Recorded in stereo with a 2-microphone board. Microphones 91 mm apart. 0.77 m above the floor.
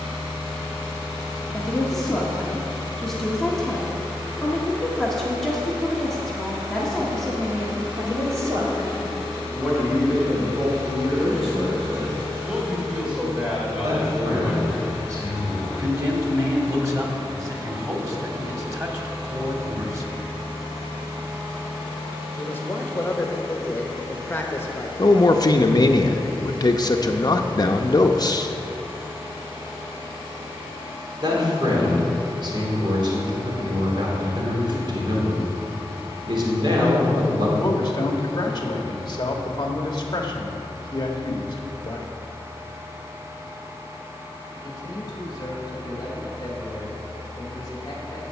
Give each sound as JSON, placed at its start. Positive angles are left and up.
{"t": 1.5, "sound": "a woman speaking", "side_deg": 5, "distance_m": 1.5}
{"t": 8.0, "sound": "a woman speaking", "side_deg": -35, "distance_m": 2.5}
{"t": 9.5, "sound": "a man speaking", "side_deg": 0, "distance_m": 4.5}
{"t": 12.5, "sound": "a man speaking", "side_deg": -10, "distance_m": 2.5}
{"t": 13.8, "sound": "a man speaking", "side_deg": -35, "distance_m": 4.0}
{"t": 15.7, "sound": "a man speaking", "side_deg": -30, "distance_m": 1.8}
{"t": 22.4, "sound": "a man speaking", "side_deg": 20, "distance_m": 1.0}
{"t": 25.0, "sound": "a man speaking", "side_deg": 40, "distance_m": 0.6}
{"t": 31.2, "sound": "a man speaking", "side_deg": -50, "distance_m": 3.0}
{"t": 37.6, "sound": "a man speaking", "side_deg": 45, "distance_m": 1.5}
{"t": 44.5, "sound": "a man speaking", "side_deg": 40, "distance_m": 2.5}